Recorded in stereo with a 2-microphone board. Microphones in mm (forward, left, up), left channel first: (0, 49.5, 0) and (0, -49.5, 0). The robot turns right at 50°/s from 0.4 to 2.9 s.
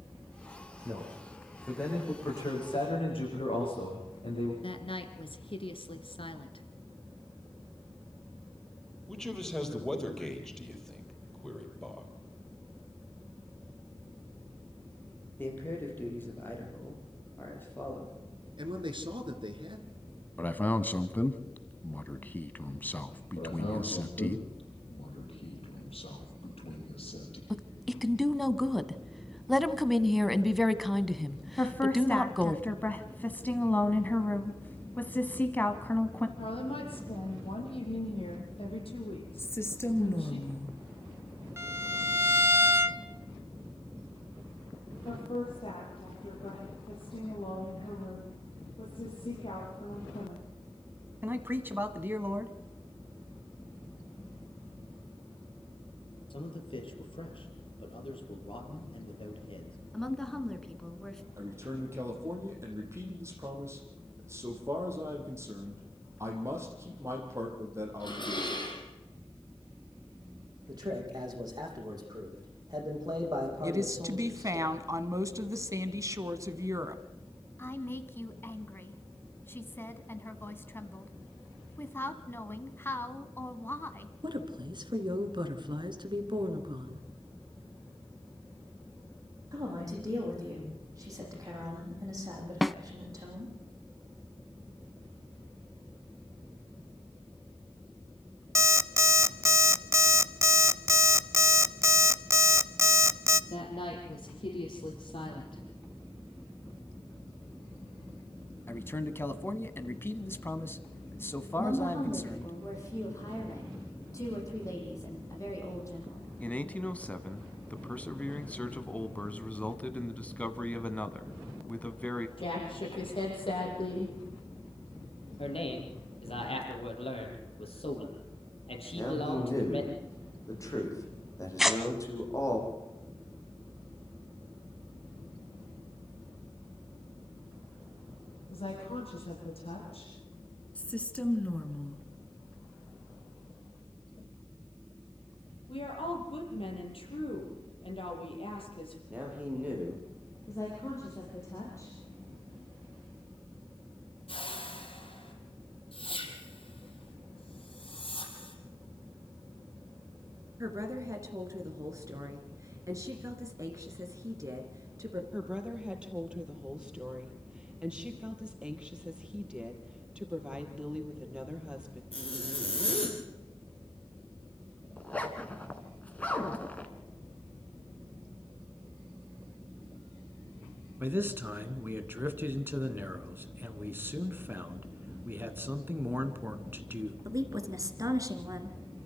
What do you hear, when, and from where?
0.8 s a man speaking: 40° right, 9.5 m; by 4.5 s 65° left, 9.5 m
4.6 s a woman speaking: 65° left (ahead or behind), 2 m
9.1 s a man speaking: 5° left (ahead or behind), 4 m
15.4 s a man speaking: 20° left (ahead or behind), 6 m
18.6 s a man speaking: 55° right (ahead or behind), 2.5 m
20.4 s a man speaking: 20° left (ahead or behind), 1.0 m
23.4 s a man speaking: 75° left (ahead or behind), 6.5 m
27.5 s a woman speaking: centre (ahead or behind), 1.0 m
31.6 s a woman speaking: 20° left (ahead or behind), 1.2 m
36.4 s a woman speaking: 70° left (ahead or behind), 6.5 m
39.4 s a woman speaking: 25° left (ahead or behind), 2.5 m
41.6 s a violin: 25° right (ahead or behind), 0.9 m
45.0 s a woman speaking: 60° left (ahead or behind), 6 m
51.2 s a man speaking: 20° right (ahead or behind), 1.1 m
56.3 s a man speaking: 65° left (ahead or behind), 5 m
59.9 s a woman speaking: 5° left (ahead or behind), 2 m
61.4 s a man speaking: 25° right (ahead or behind), 5.5 m
68.0 s dishes clattering: 50° left (ahead or behind), 4 m
70.7 s a man speaking: 40° right (ahead or behind), 6 m
73.6 s a woman speaking: 30° right (ahead or behind), 1.3 m
77.6 s a woman speaking: 25° left (ahead or behind), 1.3 m
84.2 s a woman speaking: 50° right (ahead or behind), 2.5 m
89.5 s a woman speaking: 35° right (ahead or behind), 9.5 m
92.6 s a snare drum: centre (ahead or behind), 0.6 m
98.5 s an alarm clock: 30° right (ahead or behind), 0.6 m
103.5 s a woman speaking: 75° left (ahead or behind), 4 m
108.7 s a man speaking: 25° left (ahead or behind), 1.1 m
111.6 s a woman speaking: 30° left (ahead or behind), 8.5 m
116.4 s a man speaking: 15° left (ahead or behind), 1.2 m
122.4 s a woman speaking: 60° left (ahead or behind), 9 m
125.4 s a man speaking: 75° left (ahead or behind), 5.5 m
128.9 s a man speaking: 30° left (ahead or behind), 6.5 m
131.6 s tearing paper: centre (ahead or behind), 1.5 m
138.5 s a woman speaking: 75° left (ahead or behind), 8 m
140.8 s a woman speaking: 15° left (ahead or behind), 1.8 m
145.7 s a woman speaking: 65° left (ahead or behind), 6 m
149.1 s a man speaking: 15° right (ahead or behind), 5.5 m
150.5 s a woman speaking: 30° left (ahead or behind), 4.5 m
154.3 s a whoosh: 70° left (ahead or behind), 4.5 m
160.6 s a woman speaking: 30° right (ahead or behind), 2.5 m
165.3 s a woman speaking: 10° right (ahead or behind), 3.5 m
172.1 s a zipper: 75° left (ahead or behind), 4.5 m
175.0 s a zipper: 15° left (ahead or behind), 2 m
181.0 s a man speaking: 20° right (ahead or behind), 1.8 m
187.2 s a woman speaking: 35° right (ahead or behind), 2.5 m